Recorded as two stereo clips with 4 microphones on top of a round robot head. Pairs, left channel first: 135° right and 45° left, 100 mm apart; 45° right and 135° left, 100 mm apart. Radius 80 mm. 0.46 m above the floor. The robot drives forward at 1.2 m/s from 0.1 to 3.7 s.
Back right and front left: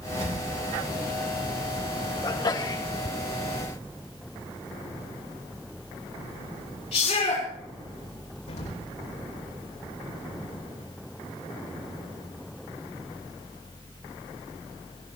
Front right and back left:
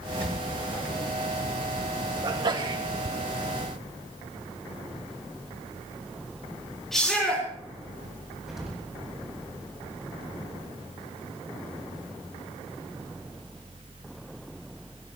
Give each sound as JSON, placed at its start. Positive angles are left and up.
{"t": 0.1, "sound": "a squeak", "azimuth_deg": 35, "distance_m": 9.5}
{"t": 2.2, "sound": "a sneeze", "azimuth_deg": 175, "distance_m": 2.5}
{"t": 6.9, "sound": "a shout", "azimuth_deg": -130, "distance_m": 5.5}
{"t": 8.5, "sound": "an explosion", "azimuth_deg": -135, "distance_m": 6.5}